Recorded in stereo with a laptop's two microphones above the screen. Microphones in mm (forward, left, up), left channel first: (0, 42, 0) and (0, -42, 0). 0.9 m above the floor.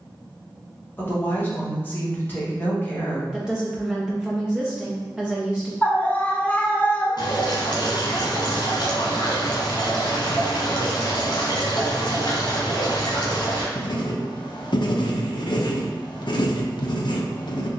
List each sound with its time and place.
1.0 s a woman speaking: 25° left (ahead or behind), 1.1 m
3.3 s a woman speaking: 10° right (ahead or behind), 0.8 m
5.8 s a scream: 20° left (ahead or behind), 0.6 m
7.2 s dripping: 65° left (ahead or behind), 1.7 m
13.8 s writing: 65° left (ahead or behind), 0.6 m